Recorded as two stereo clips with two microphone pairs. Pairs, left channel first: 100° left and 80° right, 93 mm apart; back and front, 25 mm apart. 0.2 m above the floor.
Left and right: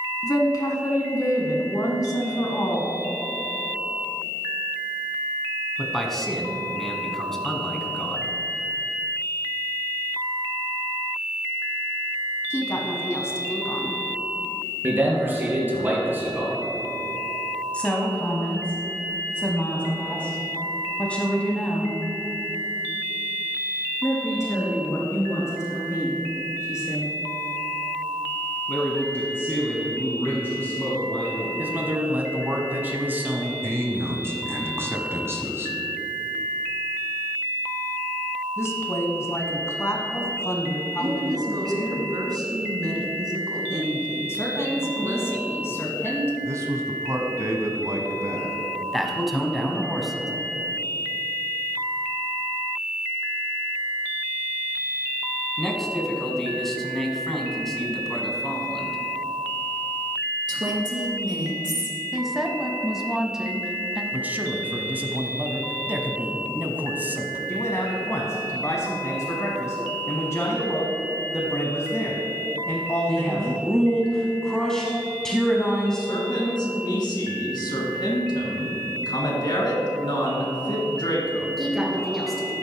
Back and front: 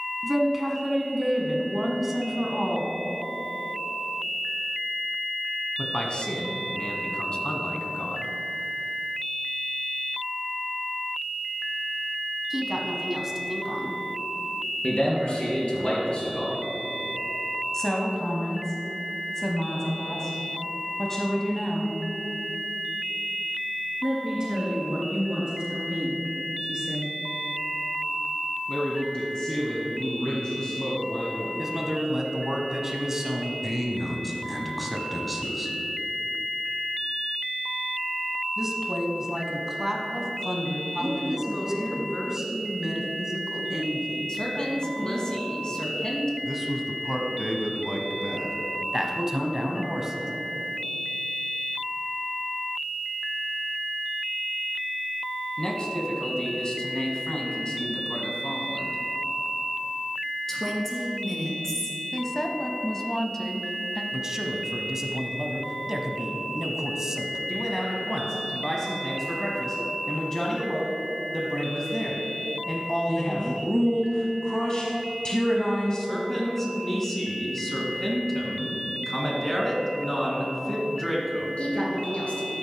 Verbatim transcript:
Then Catherine gave in once and for all. But by sin, man becomes unlike God. He got nothing else to think on. He then proceeded to light the cigar. So, comrades, said Miles at last, what shall we do now? Let me tell you what you want to tell me, she said. Larry looked at the ceiling and blew rings of smoke lined up. His mother let the work that she was sewing. Paying notes and acceptances. This play was like a clap of thunder out of this most perversely metaphysical anything. Serpens glissy, serpent. This was the part David liked best. That will tone down the horses. Next difficulty is to make Frank conceive the part of Falkland. Twenty minutes. They said what was wanted, and but surely for a disappointed lover, there could be no course soap. He went out at once to buy some things for breakfast, and when Johnny awoke, the bread was there, and all they have ruled, crushed, tyrannized. Serpens nisi serpentum, comederet non fit Draco. He got nothing else to do.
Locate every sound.
0.2 s a woman speaking: 75° left, 1.8 m
5.8 s a man speaking: 170° right, 1.5 m
12.5 s a woman speaking: 65° left, 1.5 m
14.8 s a man speaking: 145° right, 3 m
17.7 s a woman speaking: 150° left, 1.3 m
24.0 s a woman speaking: 50° left, 3 m
28.7 s a man speaking: 155° left, 1.4 m
31.6 s a man speaking: 40° right, 1.0 m
33.6 s a man speaking: 85° right, 1.2 m
38.6 s a woman speaking: 65° left, 1.4 m
41.0 s a woman speaking: 60° right, 1.6 m
44.3 s a man speaking: 145° left, 2 m
46.4 s a man speaking: 80° right, 1.2 m
48.9 s a man speaking: 10° left, 1.2 m
55.6 s a man speaking: 170° right, 1.7 m
60.5 s a woman speaking: 105° right, 3 m
62.1 s a woman speaking: 150° right, 1.0 m
64.1 s a man speaking: 30° right, 1.0 m
67.5 s a man speaking: 130° left, 1.1 m
73.1 s a man speaking: straight behind, 1.3 m
76.0 s a man speaking: 110° left, 2.5 m
81.6 s a woman speaking: 170° right, 3 m